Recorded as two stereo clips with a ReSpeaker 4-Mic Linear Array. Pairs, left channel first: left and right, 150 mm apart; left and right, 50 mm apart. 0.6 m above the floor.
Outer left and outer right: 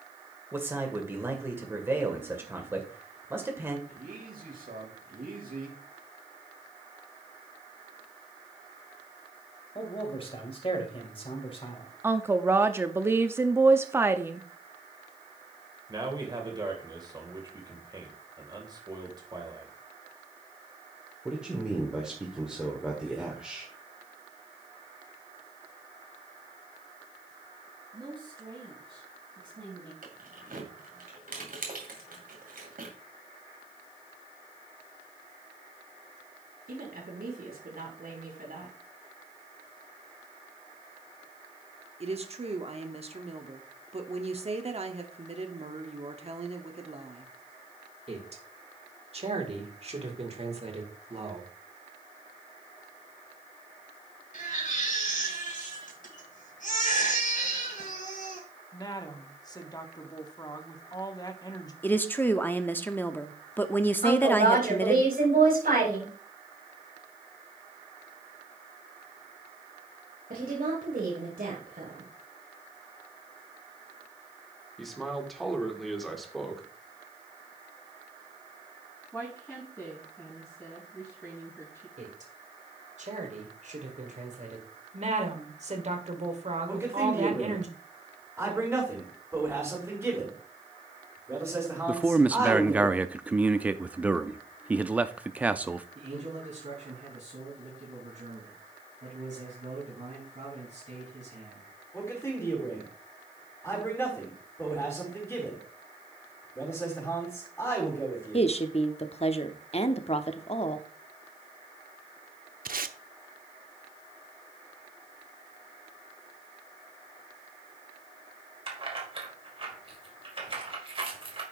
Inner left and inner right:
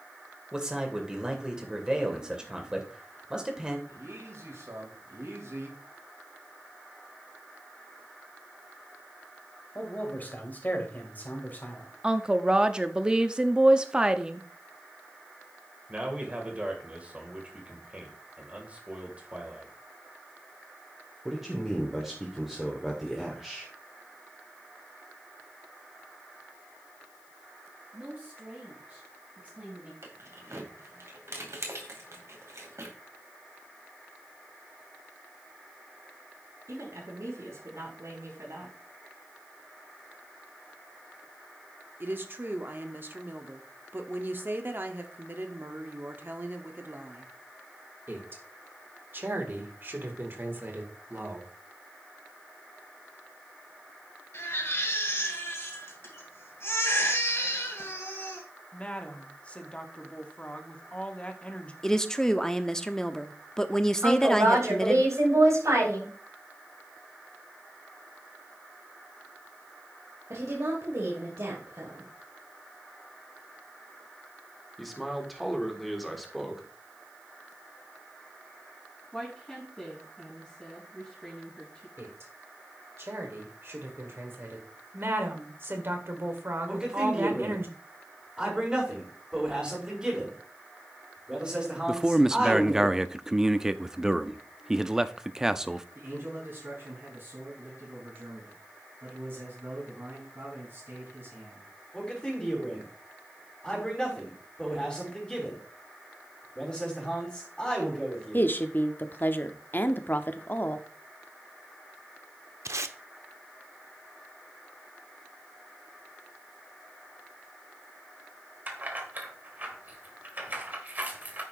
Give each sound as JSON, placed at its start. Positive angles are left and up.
{"t": 0.5, "sound": "a man speaking", "side_deg": -15, "distance_m": 2.0}
{"t": 3.9, "sound": "a man speaking", "side_deg": -70, "distance_m": 3.0}
{"t": 9.8, "sound": "a man speaking", "side_deg": 40, "distance_m": 2.5}
{"t": 12.0, "sound": "a woman speaking", "side_deg": -15, "distance_m": 0.7}
{"t": 15.9, "sound": "a man speaking", "side_deg": -30, "distance_m": 2.5}
{"t": 21.2, "sound": "a man speaking", "side_deg": -5, "distance_m": 1.7}
{"t": 27.9, "sound": "a woman speaking", "side_deg": -30, "distance_m": 4.0}
{"t": 30.0, "sound": "keys jangling", "side_deg": -65, "distance_m": 2.0}
{"t": 36.7, "sound": "a woman speaking", "side_deg": -75, "distance_m": 5.0}
{"t": 42.0, "sound": "a woman speaking", "side_deg": -45, "distance_m": 1.2}
{"t": 48.1, "sound": "a man speaking", "side_deg": -45, "distance_m": 2.0}
{"t": 54.3, "sound": "a baby crying", "side_deg": 60, "distance_m": 3.0}
{"t": 58.7, "sound": "a woman speaking", "side_deg": 25, "distance_m": 1.3}
{"t": 61.8, "sound": "a woman speaking", "side_deg": 15, "distance_m": 0.8}
{"t": 64.0, "sound": "a woman speaking", "side_deg": -80, "distance_m": 6.5}
{"t": 70.3, "sound": "a woman speaking", "side_deg": -70, "distance_m": 2.0}
{"t": 74.8, "sound": "a man speaking", "side_deg": 0, "distance_m": 1.9}
{"t": 79.1, "sound": "a woman speaking", "side_deg": 5, "distance_m": 4.0}
{"t": 82.0, "sound": "a man speaking", "side_deg": -55, "distance_m": 1.9}
{"t": 84.9, "sound": "a woman speaking", "side_deg": -50, "distance_m": 1.8}
{"t": 86.7, "sound": "a man speaking", "side_deg": -15, "distance_m": 6.0}
{"t": 91.9, "sound": "a man speaking", "side_deg": -10, "distance_m": 0.6}
{"t": 96.0, "sound": "a man speaking", "side_deg": -50, "distance_m": 4.5}
{"t": 101.9, "sound": "a man speaking", "side_deg": 10, "distance_m": 4.0}
{"t": 108.3, "sound": "a woman speaking", "side_deg": 45, "distance_m": 0.9}
{"t": 112.7, "sound": "tape being pulled", "side_deg": -70, "distance_m": 0.6}
{"t": 118.7, "sound": "keys jangling", "side_deg": -35, "distance_m": 1.9}